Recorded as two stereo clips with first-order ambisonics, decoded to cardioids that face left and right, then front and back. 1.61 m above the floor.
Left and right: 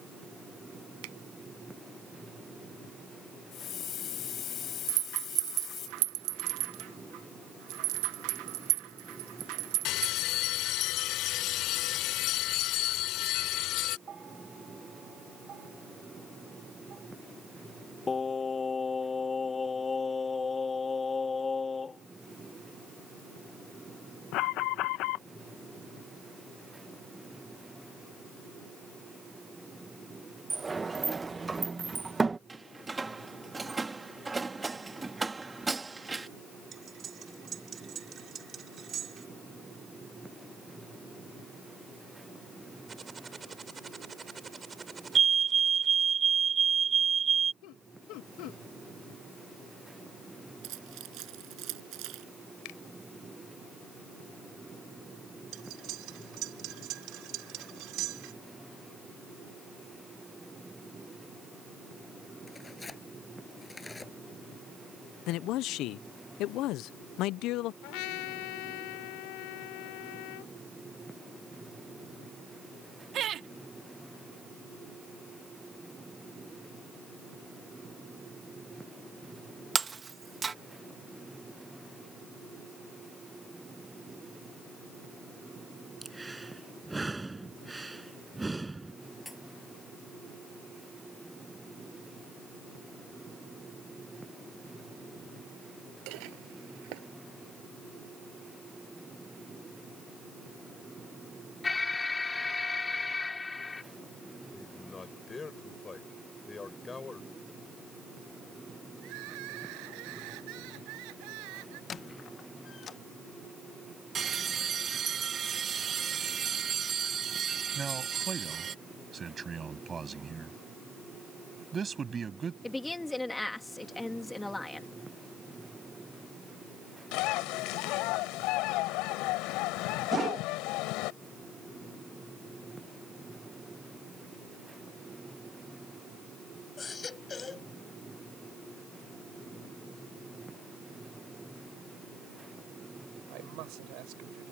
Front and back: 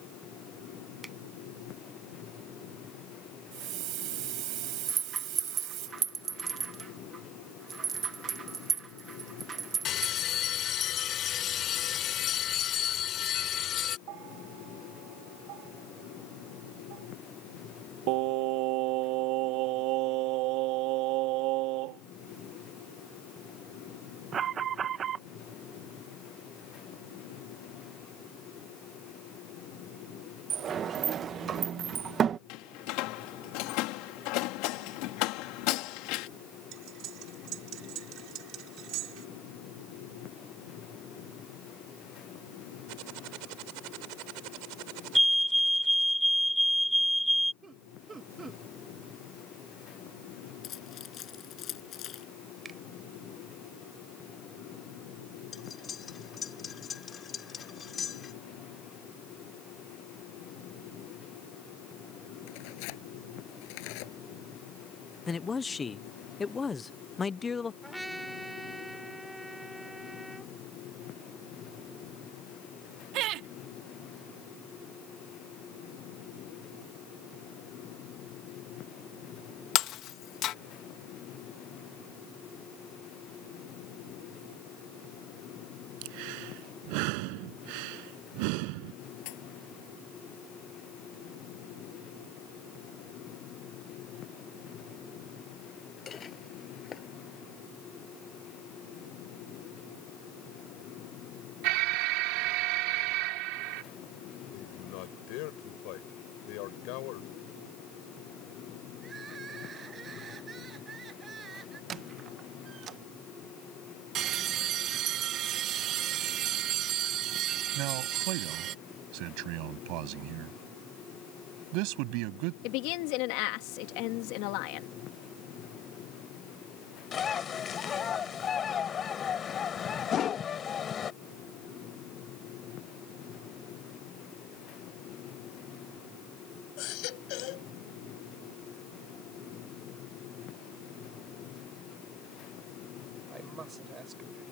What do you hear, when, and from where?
1.0 s a finger snap: 100° right
3.5 s a hiss: 145° left
4.9 s a rattle: 115° right
9.8 s a bell: 55° left
14.1 s a bell: 150° right
18.1 s singing: 165° left
24.3 s an alarm: 120° left
30.5 s a sliding door: 155° right
32.5 s a door slam: 10° right
36.7 s cutlery clinking: 150° right
42.9 s typing on a keyboard: 165° right
45.1 s a fire alarm: 90° right
47.6 s laughter: 110° left
50.6 s keys jangling: 55° right
52.6 s a finger snap: 105° left
55.5 s cutlery clinking: 65° right
62.5 s tearing paper: 10° left
65.3 s a man speaking: 70° left
67.8 s a trumpet: 90° left
73.1 s laughter: 145° right
79.8 s breaking glass: 25° right
86.0 s breathing: 170° right
89.2 s a pop: 5° left
96.1 s dishes clattering: 65° right
101.6 s an alarm: 170° left
104.5 s a man speaking: 15° left
109.0 s crying: 110° right
111.9 s a squeak: 140° left
114.2 s a bell: 145° right
117.8 s a man speaking: 160° right
122.6 s a woman speaking: 5° left
127.1 s a bird: 65° left
130.1 s a whoosh: 35° right
136.8 s a baby crying: 20° left
143.3 s a man speaking: 110° right